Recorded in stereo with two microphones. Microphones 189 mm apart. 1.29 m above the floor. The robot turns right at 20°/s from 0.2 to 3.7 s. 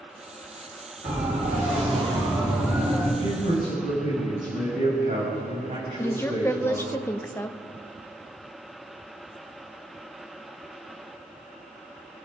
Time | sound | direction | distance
1.0 | a siren | 55° right (ahead or behind) | 7.5 m
3.2 | a man speaking | 55° right (ahead or behind) | 6 m
6.0 | a woman speaking | 15° left (ahead or behind) | 0.9 m